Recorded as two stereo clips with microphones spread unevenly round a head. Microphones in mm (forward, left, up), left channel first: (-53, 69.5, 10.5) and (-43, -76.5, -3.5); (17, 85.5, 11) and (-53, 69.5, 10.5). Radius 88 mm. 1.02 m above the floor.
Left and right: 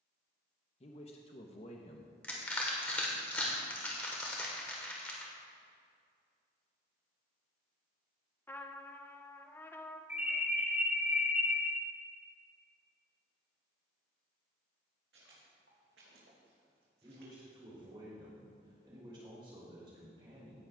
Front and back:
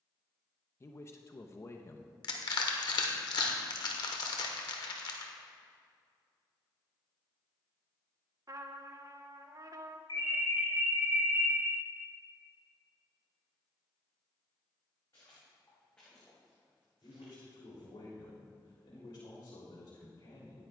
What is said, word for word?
He wished to avoid him. He wished to avoid him, and he wished also that his companion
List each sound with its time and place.
0.8 s a man speaking: 50° left, 0.7 m
2.2 s crushing: 15° left, 1.2 m
8.5 s a trumpet: 170° left, 0.7 m
10.1 s an alarm: 5° right, 4 m
15.1 s footsteps: 55° right, 4.5 m; by 17.3 s 100° right, 3.5 m
17.0 s a man speaking: 25° right, 3 m